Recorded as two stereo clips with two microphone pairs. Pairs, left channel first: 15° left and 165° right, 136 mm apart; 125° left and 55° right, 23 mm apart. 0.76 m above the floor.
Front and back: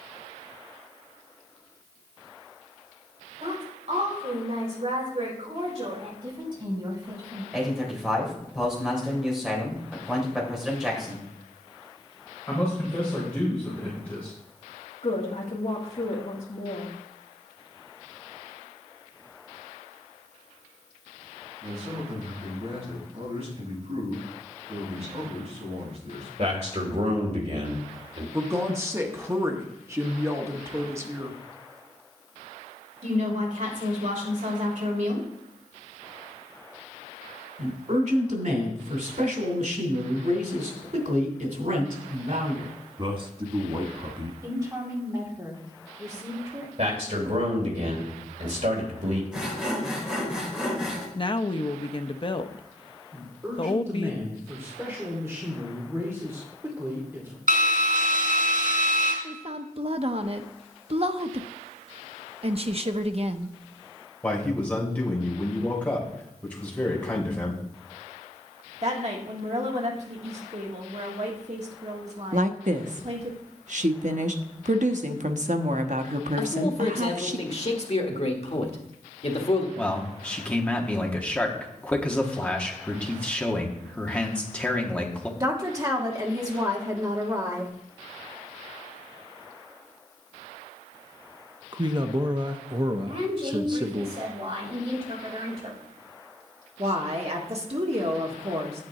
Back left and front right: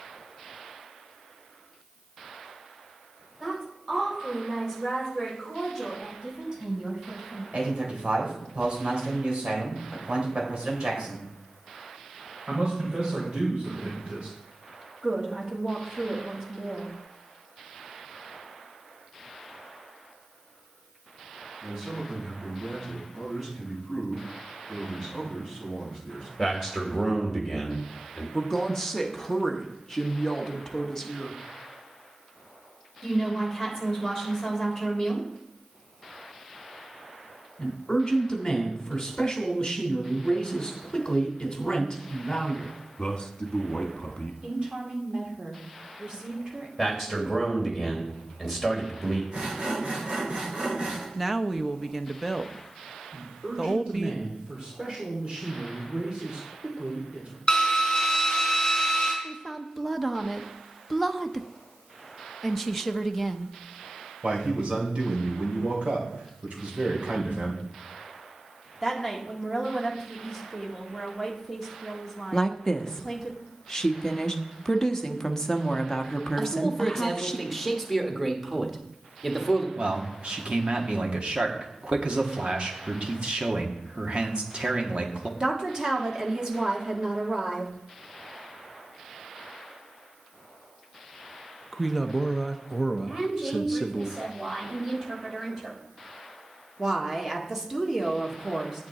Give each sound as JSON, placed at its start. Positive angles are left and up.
{"t": 3.4, "sound": "a woman speaking", "azimuth_deg": -130, "distance_m": 4.0}
{"t": 6.2, "sound": "a woman speaking", "azimuth_deg": -110, "distance_m": 3.5}
{"t": 7.5, "sound": "a man speaking", "azimuth_deg": -80, "distance_m": 3.5}
{"t": 12.5, "sound": "a man speaking", "azimuth_deg": -65, "distance_m": 4.0}
{"t": 15.0, "sound": "a woman speaking", "azimuth_deg": -10, "distance_m": 1.5}
{"t": 21.6, "sound": "a man speaking", "azimuth_deg": -130, "distance_m": 6.0}
{"t": 26.4, "sound": "a man speaking", "azimuth_deg": -140, "distance_m": 2.5}
{"t": 28.3, "sound": "a woman speaking", "azimuth_deg": 180, "distance_m": 1.1}
{"t": 33.0, "sound": "a woman speaking", "azimuth_deg": -150, "distance_m": 3.0}
{"t": 37.6, "sound": "a man speaking", "azimuth_deg": 180, "distance_m": 2.5}
{"t": 43.0, "sound": "a man speaking", "azimuth_deg": 155, "distance_m": 1.5}
{"t": 44.4, "sound": "a woman speaking", "azimuth_deg": -105, "distance_m": 2.5}
{"t": 46.8, "sound": "a man speaking", "azimuth_deg": -140, "distance_m": 3.0}
{"t": 49.3, "sound": "sawing", "azimuth_deg": -80, "distance_m": 3.0}
{"t": 51.1, "sound": "a woman speaking", "azimuth_deg": 5, "distance_m": 0.6}
{"t": 53.1, "sound": "a man speaking", "azimuth_deg": -100, "distance_m": 1.7}
{"t": 57.5, "sound": "a drill", "azimuth_deg": -175, "distance_m": 3.5}
{"t": 59.2, "sound": "a woman speaking", "azimuth_deg": -145, "distance_m": 0.6}
{"t": 64.2, "sound": "a man speaking", "azimuth_deg": -65, "distance_m": 3.0}
{"t": 68.8, "sound": "a woman speaking", "azimuth_deg": -140, "distance_m": 1.6}
{"t": 72.3, "sound": "a woman speaking", "azimuth_deg": -170, "distance_m": 0.9}
{"t": 76.4, "sound": "a man speaking", "azimuth_deg": 25, "distance_m": 1.5}
{"t": 79.8, "sound": "a man speaking", "azimuth_deg": -65, "distance_m": 1.4}
{"t": 85.4, "sound": "a woman speaking", "azimuth_deg": -110, "distance_m": 1.5}
{"t": 91.7, "sound": "a man speaking", "azimuth_deg": -140, "distance_m": 0.6}
{"t": 93.1, "sound": "a woman speaking", "azimuth_deg": -125, "distance_m": 3.5}
{"t": 96.8, "sound": "a woman speaking", "azimuth_deg": -130, "distance_m": 1.6}